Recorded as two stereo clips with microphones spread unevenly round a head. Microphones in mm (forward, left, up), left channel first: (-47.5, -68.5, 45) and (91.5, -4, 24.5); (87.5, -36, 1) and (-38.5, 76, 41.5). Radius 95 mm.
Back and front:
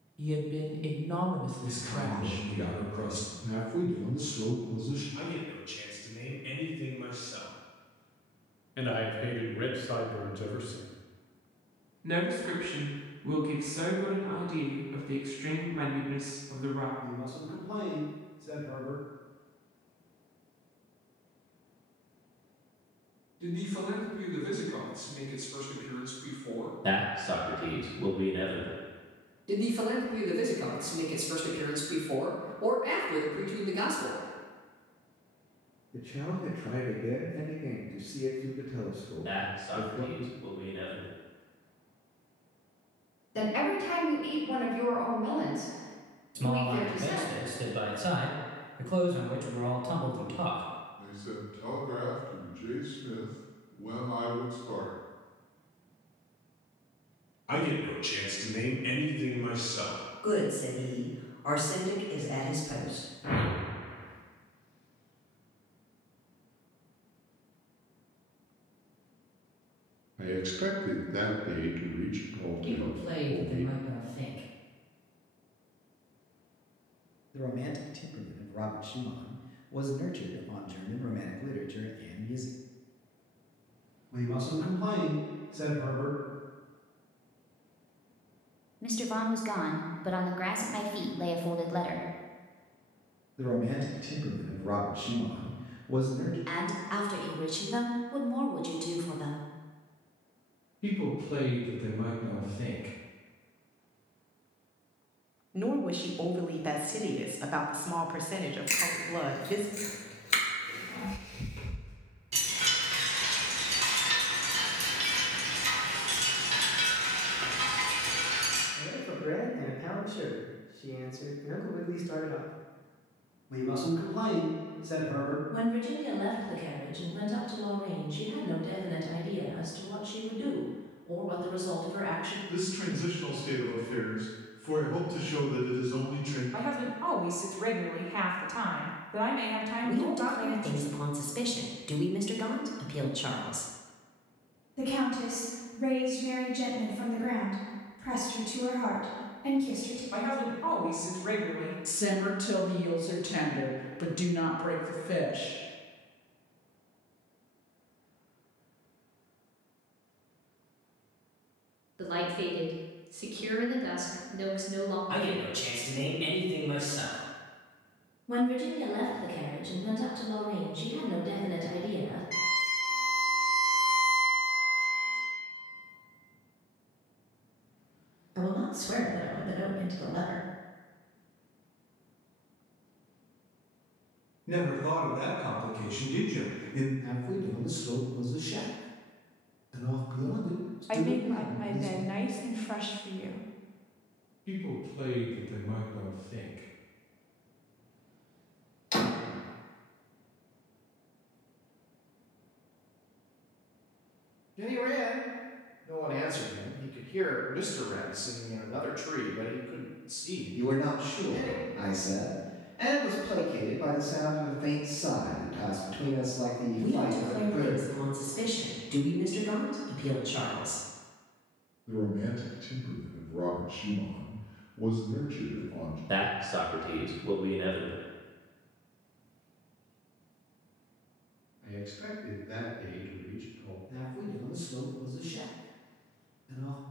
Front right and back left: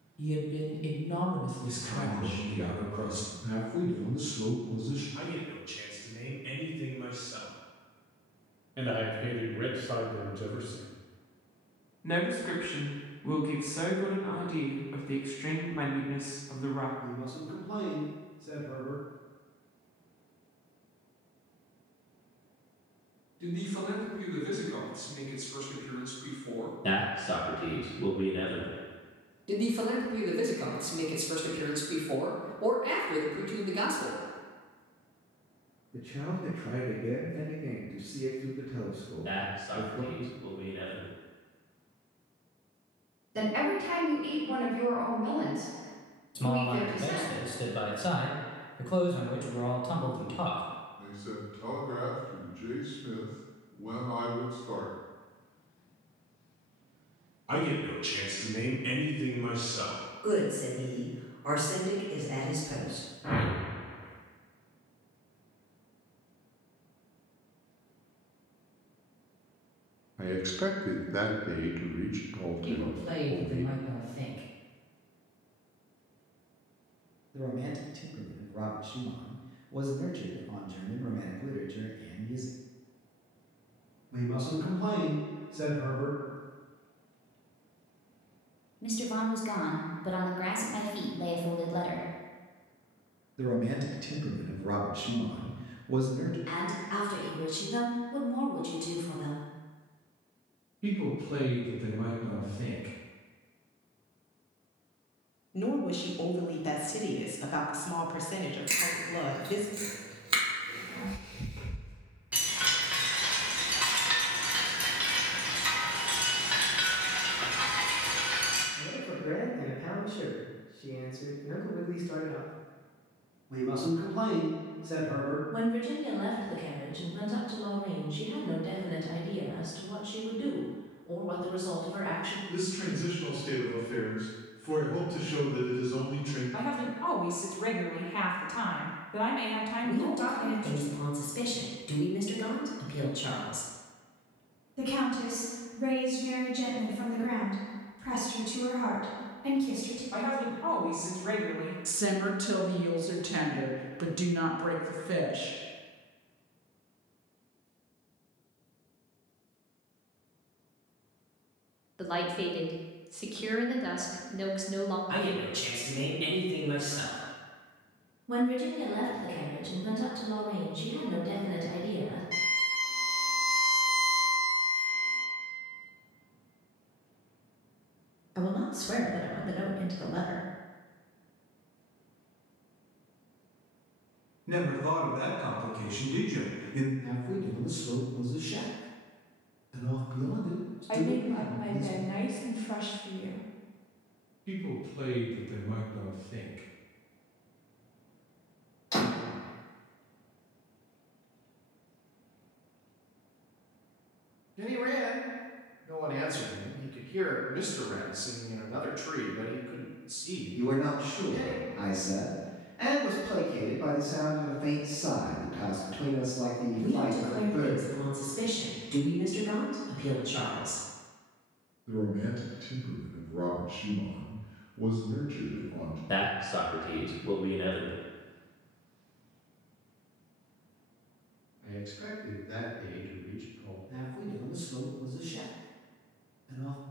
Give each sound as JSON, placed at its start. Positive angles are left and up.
{"t": 0.2, "sound": "a woman speaking", "azimuth_deg": -50, "distance_m": 0.8}
{"t": 1.6, "sound": "a man speaking", "azimuth_deg": -155, "distance_m": 1.3}
{"t": 3.4, "sound": "a man speaking", "azimuth_deg": 165, "distance_m": 1.6}
{"t": 5.1, "sound": "a man speaking", "azimuth_deg": -175, "distance_m": 1.8}
{"t": 8.8, "sound": "a man speaking", "azimuth_deg": -150, "distance_m": 0.7}
{"t": 12.0, "sound": "a woman speaking", "azimuth_deg": 35, "distance_m": 0.8}
{"t": 17.0, "sound": "a man speaking", "azimuth_deg": -175, "distance_m": 1.5}
{"t": 23.4, "sound": "a man speaking", "azimuth_deg": 140, "distance_m": 2.0}
{"t": 26.8, "sound": "a man speaking", "azimuth_deg": -25, "distance_m": 0.8}
{"t": 29.5, "sound": "a man speaking", "azimuth_deg": 75, "distance_m": 0.8}
{"t": 35.9, "sound": "a man speaking", "azimuth_deg": 165, "distance_m": 1.5}
{"t": 39.2, "sound": "a man speaking", "azimuth_deg": -170, "distance_m": 2.0}
{"t": 43.4, "sound": "a woman speaking", "azimuth_deg": -175, "distance_m": 1.8}
{"t": 46.4, "sound": "a man speaking", "azimuth_deg": 10, "distance_m": 0.7}
{"t": 51.0, "sound": "a man speaking", "azimuth_deg": -125, "distance_m": 1.4}
{"t": 57.5, "sound": "a man speaking", "azimuth_deg": -155, "distance_m": 1.1}
{"t": 60.2, "sound": "a woman speaking", "azimuth_deg": -170, "distance_m": 1.9}
{"t": 63.2, "sound": "a whoosh", "azimuth_deg": -135, "distance_m": 0.6}
{"t": 70.2, "sound": "a man speaking", "azimuth_deg": 60, "distance_m": 0.5}
{"t": 72.6, "sound": "a man speaking", "azimuth_deg": 180, "distance_m": 1.7}
{"t": 77.3, "sound": "a man speaking", "azimuth_deg": -150, "distance_m": 0.5}
{"t": 84.1, "sound": "a man speaking", "azimuth_deg": 105, "distance_m": 1.3}
{"t": 88.8, "sound": "a woman speaking", "azimuth_deg": -65, "distance_m": 0.6}
{"t": 93.4, "sound": "a man speaking", "azimuth_deg": 105, "distance_m": 0.7}
{"t": 96.5, "sound": "a woman speaking", "azimuth_deg": -65, "distance_m": 0.8}
{"t": 100.8, "sound": "a man speaking", "azimuth_deg": -170, "distance_m": 0.9}
{"t": 105.5, "sound": "a woman speaking", "azimuth_deg": -45, "distance_m": 0.5}
{"t": 108.7, "sound": "chewing", "azimuth_deg": -155, "distance_m": 0.7}
{"t": 112.3, "sound": "a chime", "azimuth_deg": 50, "distance_m": 0.5}
{"t": 118.8, "sound": "a man speaking", "azimuth_deg": -85, "distance_m": 1.0}
{"t": 123.5, "sound": "a man speaking", "azimuth_deg": -150, "distance_m": 1.3}
{"t": 125.5, "sound": "a woman speaking", "azimuth_deg": -140, "distance_m": 1.6}
{"t": 132.5, "sound": "a man speaking", "azimuth_deg": -135, "distance_m": 1.1}
{"t": 136.5, "sound": "a woman speaking", "azimuth_deg": -25, "distance_m": 0.6}
{"t": 139.8, "sound": "a woman speaking", "azimuth_deg": -65, "distance_m": 0.7}
{"t": 144.8, "sound": "a woman speaking", "azimuth_deg": 170, "distance_m": 1.7}
{"t": 150.1, "sound": "a woman speaking", "azimuth_deg": -120, "distance_m": 1.3}
{"t": 151.8, "sound": "a woman speaking", "azimuth_deg": 165, "distance_m": 0.5}
{"t": 162.0, "sound": "a woman speaking", "azimuth_deg": 50, "distance_m": 0.6}
{"t": 165.1, "sound": "a man speaking", "azimuth_deg": 155, "distance_m": 1.9}
{"t": 168.3, "sound": "a woman speaking", "azimuth_deg": 160, "distance_m": 1.6}
{"t": 172.3, "sound": "a violin", "azimuth_deg": -145, "distance_m": 1.8}
{"t": 178.3, "sound": "a woman speaking", "azimuth_deg": 35, "distance_m": 0.6}
{"t": 184.5, "sound": "a man speaking", "azimuth_deg": 150, "distance_m": 1.2}
{"t": 187.0, "sound": "a man speaking", "azimuth_deg": -90, "distance_m": 1.0}
{"t": 190.9, "sound": "a woman speaking", "azimuth_deg": -65, "distance_m": 0.6}
{"t": 194.5, "sound": "a man speaking", "azimuth_deg": 170, "distance_m": 1.1}
{"t": 198.9, "sound": "a door slam", "azimuth_deg": -115, "distance_m": 0.8}
{"t": 204.6, "sound": "a man speaking", "azimuth_deg": 165, "distance_m": 1.0}
{"t": 210.6, "sound": "a man speaking", "azimuth_deg": -110, "distance_m": 1.1}
{"t": 216.8, "sound": "a woman speaking", "azimuth_deg": -145, "distance_m": 1.7}
{"t": 221.9, "sound": "a man speaking", "azimuth_deg": 130, "distance_m": 0.8}
{"t": 226.1, "sound": "a man speaking", "azimuth_deg": -10, "distance_m": 0.7}
{"t": 231.6, "sound": "a man speaking", "azimuth_deg": 145, "distance_m": 1.9}
{"t": 233.9, "sound": "a man speaking", "azimuth_deg": 145, "distance_m": 1.7}